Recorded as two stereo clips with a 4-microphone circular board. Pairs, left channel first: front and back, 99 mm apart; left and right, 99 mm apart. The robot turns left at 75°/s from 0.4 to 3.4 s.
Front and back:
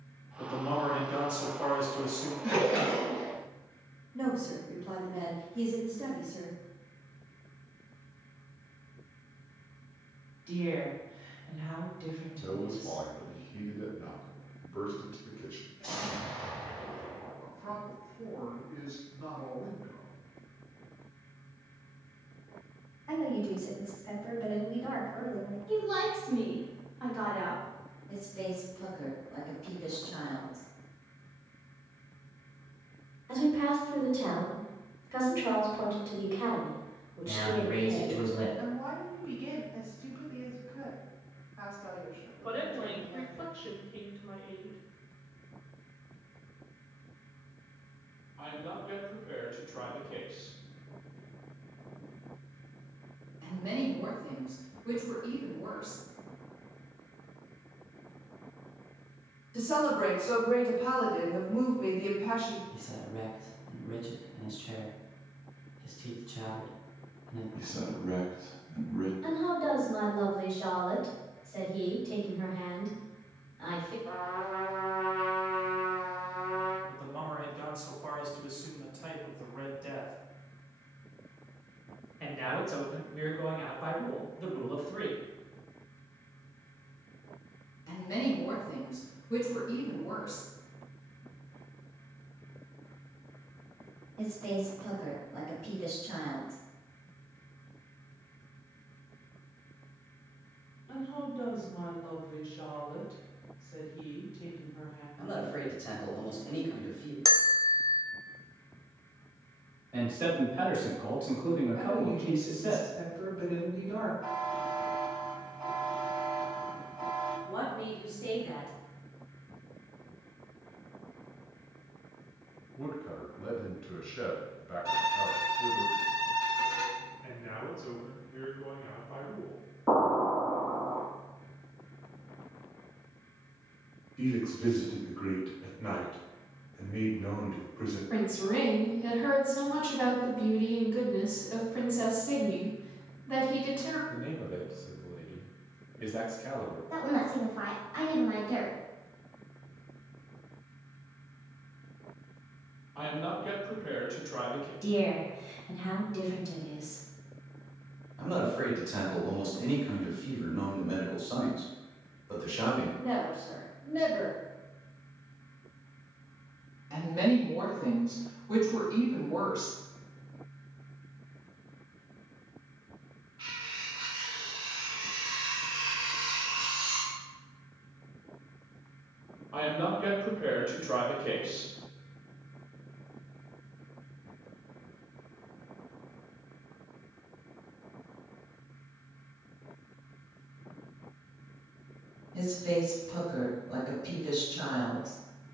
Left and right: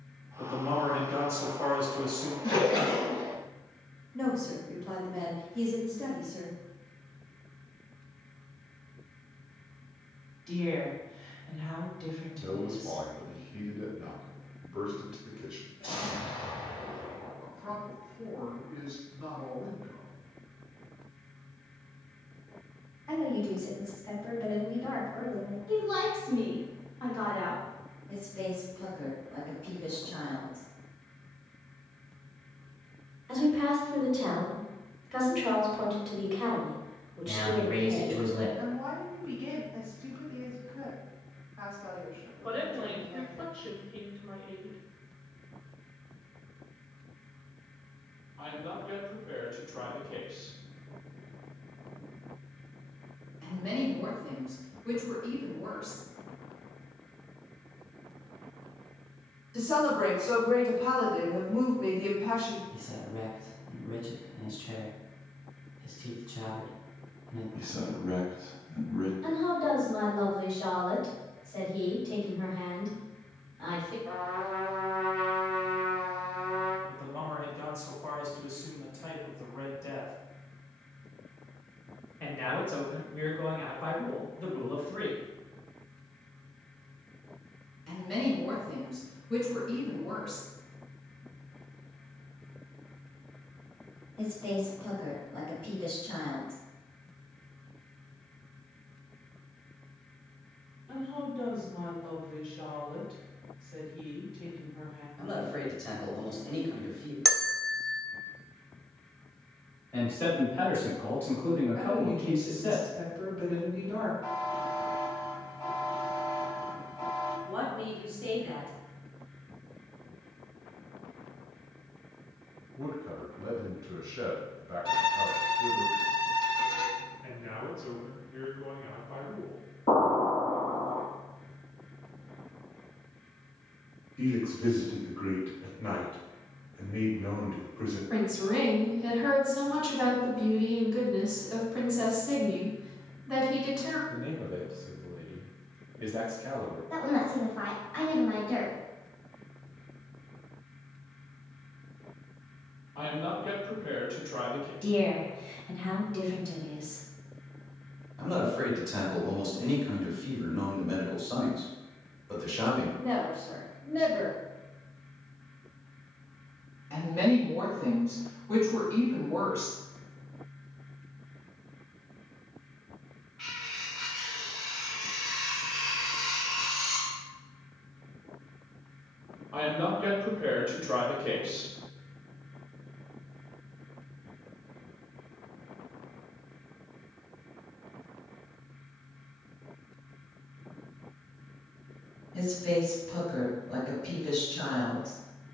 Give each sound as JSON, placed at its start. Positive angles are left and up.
{"t": 0.4, "sound": "a man speaking", "azimuth_deg": -50, "distance_m": 1.7}
{"t": 2.4, "sound": "a splash", "azimuth_deg": 105, "distance_m": 1.3}
{"t": 4.1, "sound": "a woman speaking", "azimuth_deg": 165, "distance_m": 0.9}
{"t": 10.5, "sound": "a woman speaking", "azimuth_deg": 165, "distance_m": 0.9}
{"t": 12.4, "sound": "a man speaking", "azimuth_deg": -15, "distance_m": 0.9}
{"t": 15.8, "sound": "an explosion", "azimuth_deg": 80, "distance_m": 1.1}
{"t": 17.4, "sound": "a man speaking", "azimuth_deg": -155, "distance_m": 1.4}
{"t": 23.1, "sound": "a woman speaking", "azimuth_deg": 55, "distance_m": 1.7}
{"t": 25.7, "sound": "a woman speaking", "azimuth_deg": 95, "distance_m": 1.8}
{"t": 28.1, "sound": "a woman speaking", "azimuth_deg": 80, "distance_m": 1.1}
{"t": 33.3, "sound": "a woman speaking", "azimuth_deg": -175, "distance_m": 1.0}
{"t": 37.2, "sound": "a man speaking", "azimuth_deg": 85, "distance_m": 1.3}
{"t": 38.6, "sound": "a woman speaking", "azimuth_deg": -135, "distance_m": 1.1}
{"t": 42.4, "sound": "a woman speaking", "azimuth_deg": 35, "distance_m": 1.2}
{"t": 48.4, "sound": "a woman speaking", "azimuth_deg": 75, "distance_m": 2.0}
{"t": 53.4, "sound": "a woman speaking", "azimuth_deg": 165, "distance_m": 1.0}
{"t": 59.5, "sound": "a woman speaking", "azimuth_deg": 60, "distance_m": 1.1}
{"t": 62.7, "sound": "a man speaking", "azimuth_deg": 100, "distance_m": 2.0}
{"t": 67.5, "sound": "a man speaking", "azimuth_deg": 130, "distance_m": 1.6}
{"t": 69.2, "sound": "a woman speaking", "azimuth_deg": 85, "distance_m": 2.0}
{"t": 74.0, "sound": "a trumpet", "azimuth_deg": 35, "distance_m": 1.1}
{"t": 76.9, "sound": "a man speaking", "azimuth_deg": 115, "distance_m": 1.2}
{"t": 82.2, "sound": "a man speaking", "azimuth_deg": 80, "distance_m": 1.0}
{"t": 87.9, "sound": "a woman speaking", "azimuth_deg": 10, "distance_m": 1.1}
{"t": 94.2, "sound": "a woman speaking", "azimuth_deg": 110, "distance_m": 1.7}
{"t": 100.9, "sound": "a woman speaking", "azimuth_deg": 20, "distance_m": 1.1}
{"t": 105.2, "sound": "a man speaking", "azimuth_deg": 15, "distance_m": 1.0}
{"t": 107.2, "sound": "a bell", "azimuth_deg": 5, "distance_m": 1.0}
{"t": 109.9, "sound": "a man speaking", "azimuth_deg": 130, "distance_m": 1.6}
{"t": 111.8, "sound": "a woman speaking", "azimuth_deg": 170, "distance_m": 1.9}
{"t": 114.2, "sound": "a buzzer", "azimuth_deg": 95, "distance_m": 1.7}
{"t": 117.5, "sound": "a woman speaking", "azimuth_deg": -15, "distance_m": 1.0}
{"t": 122.8, "sound": "a man speaking", "azimuth_deg": -75, "distance_m": 1.1}
{"t": 124.8, "sound": "a violin", "azimuth_deg": 125, "distance_m": 0.6}
{"t": 127.2, "sound": "a man speaking", "azimuth_deg": 20, "distance_m": 1.5}
{"t": 129.9, "sound": "an explosion", "azimuth_deg": 100, "distance_m": 1.3}
{"t": 134.2, "sound": "a man speaking", "azimuth_deg": 65, "distance_m": 0.9}
{"t": 138.1, "sound": "a woman speaking", "azimuth_deg": -15, "distance_m": 1.2}
{"t": 144.1, "sound": "a man speaking", "azimuth_deg": -115, "distance_m": 1.0}
{"t": 146.9, "sound": "a woman speaking", "azimuth_deg": 145, "distance_m": 1.7}
{"t": 152.9, "sound": "a woman speaking", "azimuth_deg": 95, "distance_m": 1.7}
{"t": 154.8, "sound": "a woman speaking", "azimuth_deg": 20, "distance_m": 1.0}
{"t": 158.2, "sound": "a man speaking", "azimuth_deg": -175, "distance_m": 1.2}
{"t": 163.0, "sound": "a woman speaking", "azimuth_deg": 135, "distance_m": 0.9}
{"t": 166.9, "sound": "a woman speaking", "azimuth_deg": 145, "distance_m": 1.3}
{"t": 173.4, "sound": "cutlery clinking", "azimuth_deg": 180, "distance_m": 0.7}
{"t": 179.5, "sound": "a woman speaking", "azimuth_deg": -135, "distance_m": 0.9}
{"t": 192.3, "sound": "a woman speaking", "azimuth_deg": 170, "distance_m": 2.0}